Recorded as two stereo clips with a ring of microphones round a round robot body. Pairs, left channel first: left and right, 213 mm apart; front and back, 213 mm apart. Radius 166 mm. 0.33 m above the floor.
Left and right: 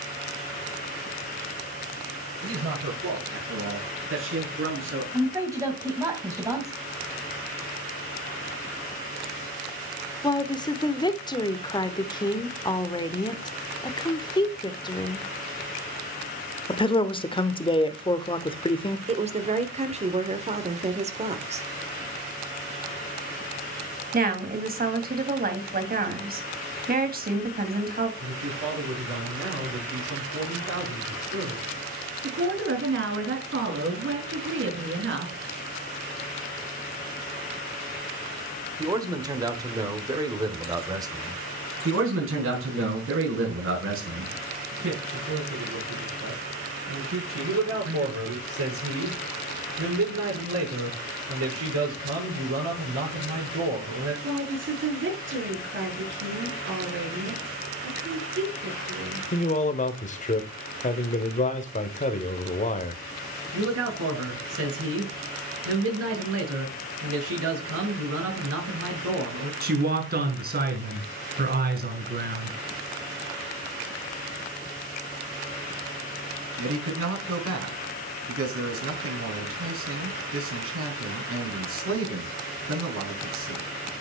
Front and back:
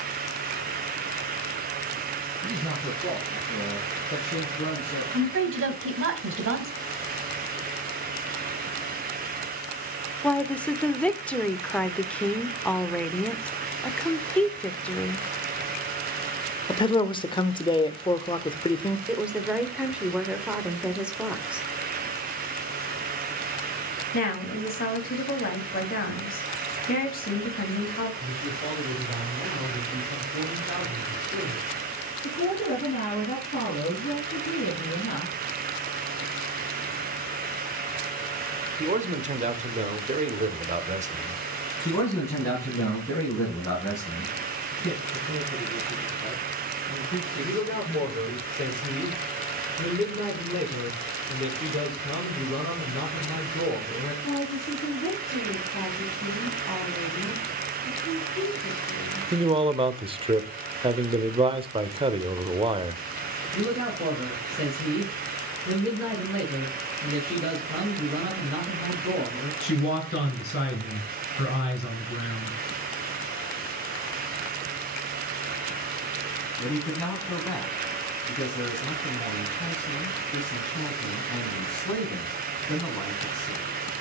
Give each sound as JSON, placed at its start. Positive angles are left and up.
{"t": 2.4, "sound": "a man speaking", "azimuth_deg": -90, "distance_m": 6.0}
{"t": 5.1, "sound": "a woman speaking", "azimuth_deg": -165, "distance_m": 3.0}
{"t": 10.2, "sound": "a woman speaking", "azimuth_deg": 75, "distance_m": 1.1}
{"t": 16.7, "sound": "a man speaking", "azimuth_deg": 45, "distance_m": 1.2}
{"t": 19.1, "sound": "a woman speaking", "azimuth_deg": -100, "distance_m": 1.5}
{"t": 24.1, "sound": "a woman speaking", "azimuth_deg": -50, "distance_m": 3.0}
{"t": 28.2, "sound": "a man speaking", "azimuth_deg": -120, "distance_m": 4.5}
{"t": 32.2, "sound": "a woman speaking", "azimuth_deg": -65, "distance_m": 4.5}
{"t": 38.8, "sound": "a man speaking", "azimuth_deg": -150, "distance_m": 1.4}
{"t": 41.9, "sound": "a man speaking", "azimuth_deg": -80, "distance_m": 4.5}
{"t": 44.7, "sound": "a man speaking", "azimuth_deg": -75, "distance_m": 4.5}
{"t": 47.4, "sound": "a man speaking", "azimuth_deg": -95, "distance_m": 6.0}
{"t": 54.2, "sound": "a woman speaking", "azimuth_deg": -65, "distance_m": 5.5}
{"t": 59.3, "sound": "a man speaking", "azimuth_deg": 125, "distance_m": 1.2}
{"t": 63.5, "sound": "a man speaking", "azimuth_deg": -100, "distance_m": 5.5}
{"t": 69.6, "sound": "a man speaking", "azimuth_deg": -50, "distance_m": 5.0}
{"t": 76.6, "sound": "a man speaking", "azimuth_deg": -85, "distance_m": 4.0}